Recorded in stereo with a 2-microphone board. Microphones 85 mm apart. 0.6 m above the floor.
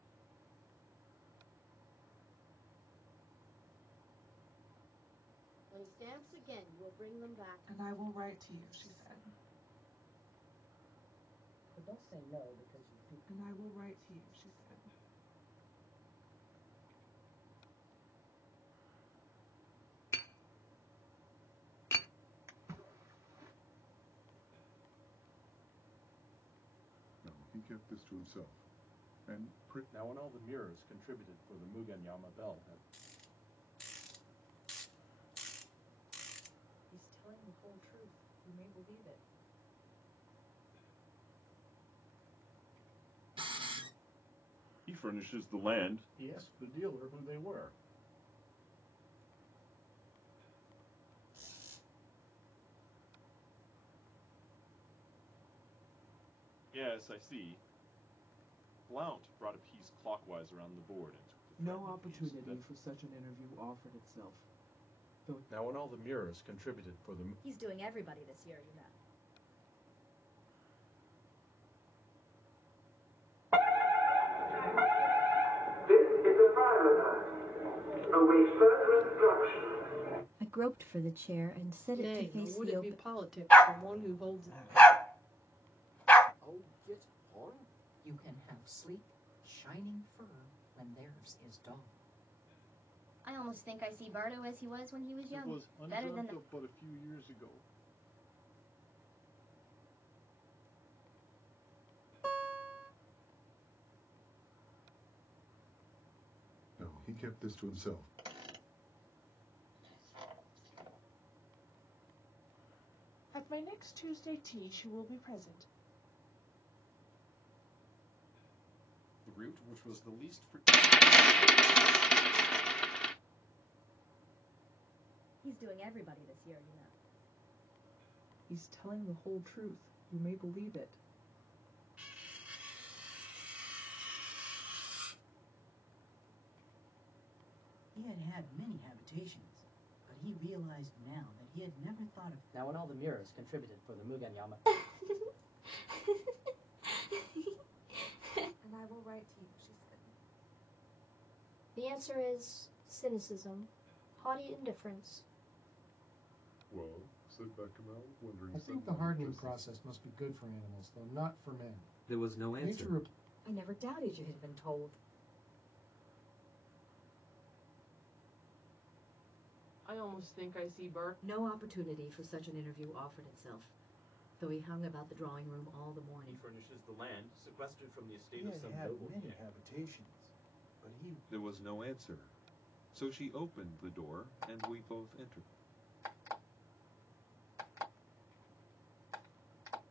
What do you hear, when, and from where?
5.7 s a woman speaking: 40° right (ahead or behind), 1.3 m
7.7 s a woman speaking: 55° right (ahead or behind), 1.7 m
11.8 s a man speaking: 30° right (ahead or behind), 2.5 m
13.3 s a woman speaking: 5° right (ahead or behind), 1.8 m
20.1 s tapping: 35° left (ahead or behind), 0.6 m
22.5 s a splash: 30° right (ahead or behind), 0.6 m
27.2 s a man speaking: 15° right (ahead or behind), 0.6 m
29.9 s a man speaking: 25° right (ahead or behind), 0.9 m
32.9 s a rattle: 10° left (ahead or behind), 0.8 m
36.9 s a woman speaking: 20° right (ahead or behind), 2 m
43.4 s a hiss: 80° right, 0.6 m
44.9 s a man speaking: 20° right (ahead or behind), 0.6 m
46.2 s a man speaking: 30° right (ahead or behind), 1.5 m
51.3 s a squeak: 30° right (ahead or behind), 1.7 m
56.7 s a man speaking: 10° right (ahead or behind), 0.6 m
61.6 s a woman speaking: 35° right (ahead or behind), 0.8 m
65.5 s a man speaking: centre (ahead or behind), 1.0 m
67.4 s a woman speaking: 5° right (ahead or behind), 1.0 m
73.5 s a fire alarm: 20° right (ahead or behind), 1.9 m
80.4 s a woman speaking: 25° right (ahead or behind), 0.6 m
82.0 s a woman speaking: centre (ahead or behind), 1.0 m
83.5 s a dog barking: 15° left (ahead or behind), 0.9 m
86.4 s a man speaking: 25° right (ahead or behind), 1.2 m
88.0 s a woman speaking: 45° right (ahead or behind), 2 m
93.2 s a woman speaking: 20° right (ahead or behind), 1.0 m
95.3 s a man speaking: 25° left (ahead or behind), 0.6 m
102.2 s a guitar: 20° right (ahead or behind), 2.5 m
106.8 s a man speaking: 10° right (ahead or behind), 1.0 m
108.2 s a squeak: 80° right, 1.2 m
113.3 s a woman speaking: 45° left (ahead or behind), 0.8 m
119.3 s a man speaking: 10° left (ahead or behind), 1.0 m
120.7 s a rattle: 10° left (ahead or behind), 0.5 m
125.4 s a woman speaking: 20° right (ahead or behind), 0.6 m
128.5 s a woman speaking: 30° right (ahead or behind), 1.2 m
132.0 s cutlery clinking: 15° right (ahead or behind), 0.6 m
137.9 s a man speaking: 50° right (ahead or behind), 2 m
142.5 s a man speaking: 50° right (ahead or behind), 1.4 m
144.7 s a giggle: 75° right (ahead or behind), 1.1 m
148.6 s a woman speaking: 30° right (ahead or behind), 2.5 m
151.8 s a woman speaking: 5° right (ahead or behind), 1.8 m
156.7 s a man speaking: 20° left (ahead or behind), 1.2 m
158.5 s a man speaking: 60° right (ahead or behind), 1.7 m
162.1 s a man speaking: 30° left (ahead or behind), 1.2 m
163.4 s a woman speaking: 30° right (ahead or behind), 1.7 m
169.8 s a woman speaking: 15° right (ahead or behind), 1.2 m
171.2 s a woman speaking: 10° right (ahead or behind), 2 m
176.3 s a man speaking: 45° right (ahead or behind), 2.5 m
178.3 s a man speaking: 35° right (ahead or behind), 1.9 m
181.3 s a man speaking: 5° right (ahead or behind), 0.6 m
184.4 s an alarm clock: 40° right (ahead or behind), 1.3 m